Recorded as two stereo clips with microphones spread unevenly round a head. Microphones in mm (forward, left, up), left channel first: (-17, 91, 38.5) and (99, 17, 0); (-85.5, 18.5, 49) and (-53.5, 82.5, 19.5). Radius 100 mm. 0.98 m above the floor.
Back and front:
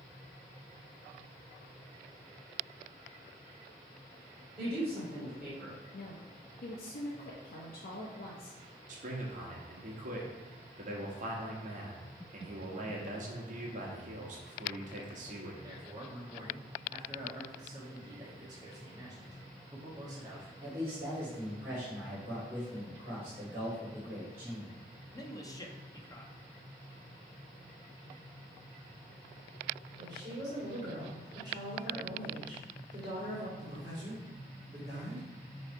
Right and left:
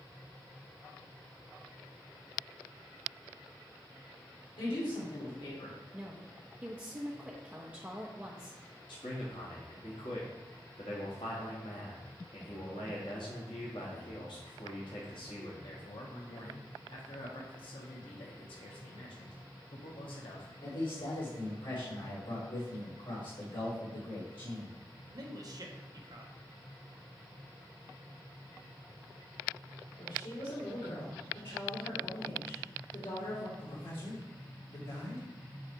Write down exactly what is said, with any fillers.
They do something with paper. No. He would soon acquit Kellynch all at once. Spring upon it, be quick, for they will fight like mad, and he will lay a dozen of you by the heels before you take the seaward. Therefore, one morning, after our work so busy that you could scarcely imagine it, Hooper will set out. At least that is the impression I have brought with me across the Gulf of the Great Chain. An English ship, he cried. If she was a little girl, a child of her own age, the daughter of a professor, the died?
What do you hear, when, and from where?
4.6 s a woman speaking: 125° right, 2.5 m
5.9 s a woman speaking: 130° left, 1.0 m
8.9 s a man speaking: 65° right, 1.3 m
15.6 s a man speaking: 100° right, 1.3 m
20.6 s a man speaking: 110° right, 2.5 m
25.1 s a man speaking: 80° left, 1.4 m
30.0 s a woman speaking: 95° right, 3 m
33.6 s a man speaking: 105° right, 2.5 m